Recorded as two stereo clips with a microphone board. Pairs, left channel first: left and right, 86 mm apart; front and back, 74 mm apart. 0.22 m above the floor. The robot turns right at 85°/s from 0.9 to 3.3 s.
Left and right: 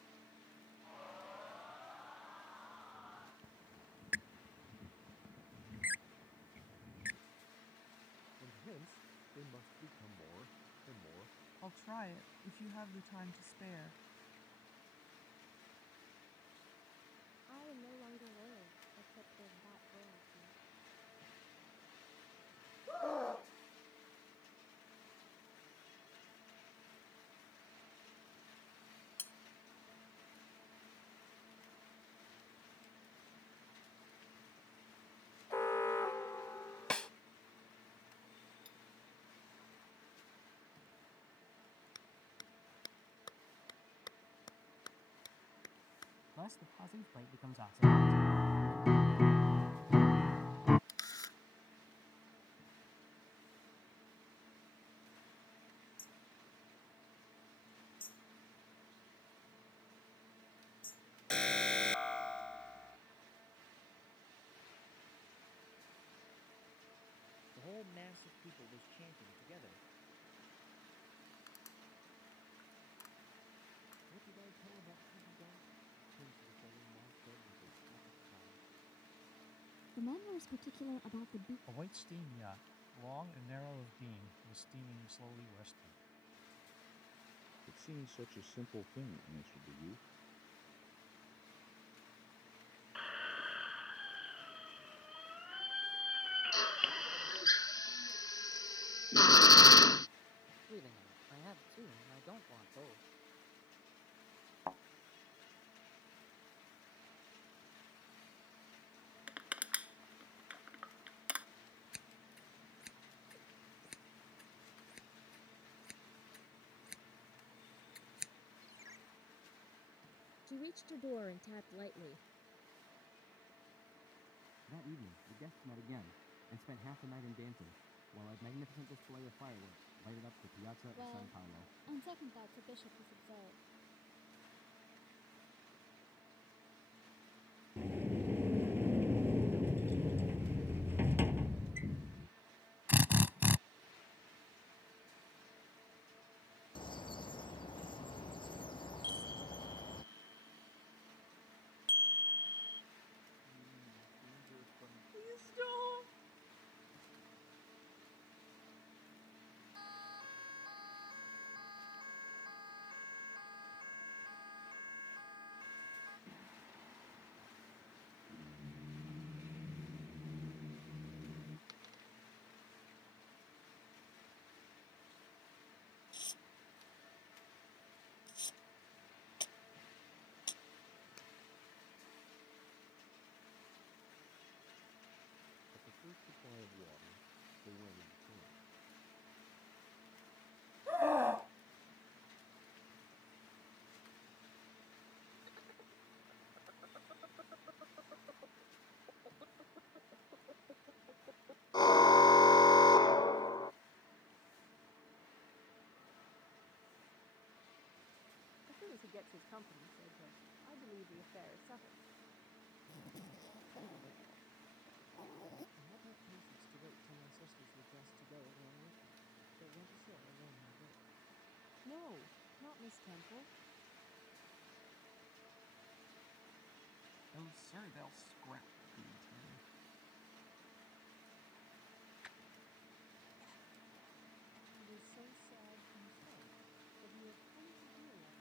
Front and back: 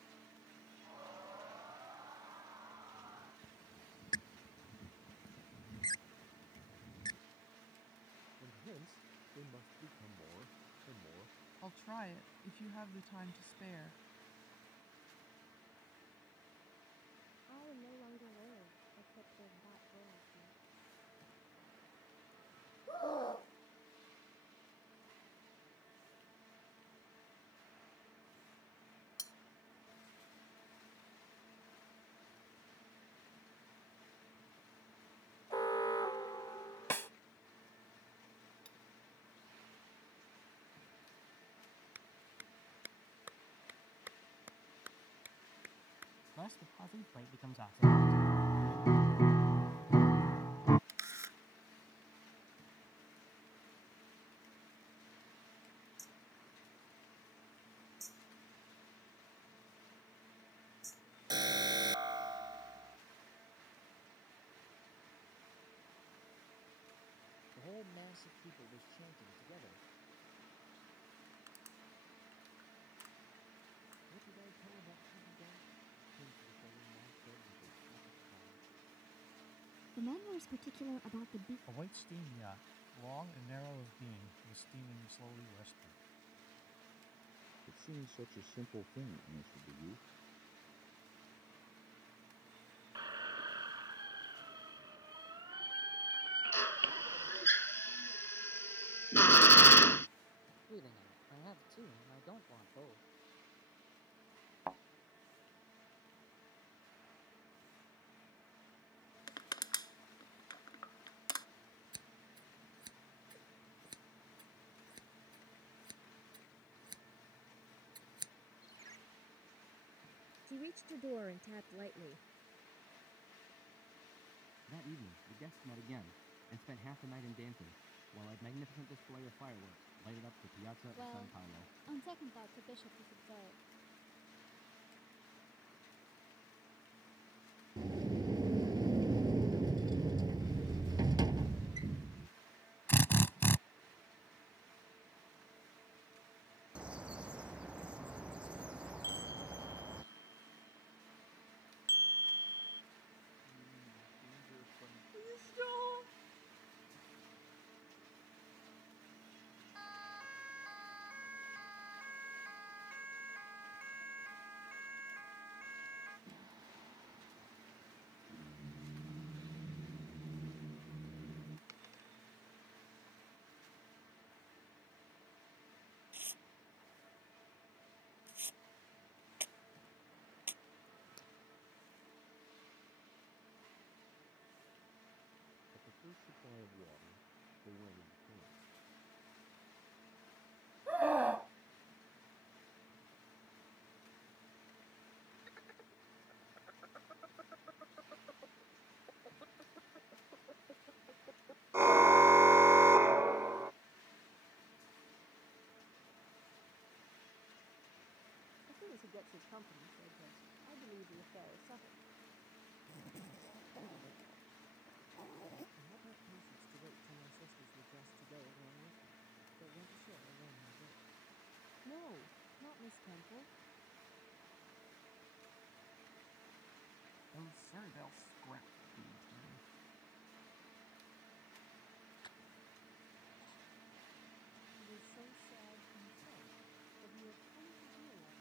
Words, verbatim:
And hence, they must become more and more. I'll try it, if you have the time to spare. I will no longer live, except for that loyalty. Thus, the positive plate becomes awesome. The whole mass of people was chanting together. What did I tell about Susan? The man was particular about the beak. A white steam yacht, long and narrow of beam, was steaming slowly westward. It seems such a simple thing, answered the youth. Wait a minute, I have two, and I don't want both. She reached her door and tapped lightly. That evening, the guests met again, and spent half the night in dancing, while a magnificent display of fireworks lighted up the Piazza well, of San Carlo. On second thoughts, a bishop is absurd. First supply of water, they went in turn. As soon as he gets his company, said that I believe the affair is settled. No, not Miss Temple. Those Ceribell scrap thieves, man. It is so sad and sad that you have come to realize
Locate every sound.
3.4 s a squeak: 20° right
8.4 s a man speaking: 155° left
11.6 s a woman speaking: 55° left
17.5 s a woman speaking: straight ahead
22.9 s a scream: 10° left
29.2 s cutlery clinking: 25° left
35.5 s an alarm: 30° left
36.9 s a snare drum: 20° left
38.6 s cutlery clinking: 75° right
42.0 s a clap: 120° left
46.4 s a man speaking: 60° right
47.8 s a piano: 5° right
50.9 s a camera shutter: 130° left
56.0 s hammering: 90° left
61.3 s an alarm: 170° left
67.6 s a man speaking: 20° left
71.2 s crushing: 135° left
74.1 s a man speaking: 155° right
80.0 s a woman speaking: 85° left
81.7 s a man speaking: 30° right
87.7 s a man speaking: straight behind
93.0 s a squeak: 175° right
96.5 s a drill: 55° left
100.7 s a man speaking: 20° right
104.7 s a thud: 120° right
109.3 s crushing: 20° right
111.9 s scissors: 175° right
118.6 s a ringtone: 40° right
120.5 s a woman speaking: 130° left
124.7 s a man speaking: 110° right
131.0 s a woman speaking: 80° right
137.8 s a sliding door: 155° right
142.9 s a drill: 40° right
146.8 s a bird: 105° left
149.0 s a chime: 130° right
153.4 s a man speaking: 55° right
155.1 s crying: 140° right
159.8 s a siren: 105° right; by 166.2 s 120° right
166.3 s singing: 155° right
171.7 s a dropped coin: 130° right
176.1 s tearing paper: 120° left
181.2 s a finger snap: 10° left
185.7 s a man speaking: 160° right
190.9 s a scream: 130° right
195.5 s laughter: 70° right
201.7 s a car horn: 125° left
208.7 s a woman speaking: 160° right
212.9 s a zipper: 50° left
215.8 s a man speaking: 120° right
221.8 s a woman speaking: 5° right
227.3 s a woman speaking: 5° left
232.2 s a squeak: 10° right
234.7 s a woman speaking: 65° right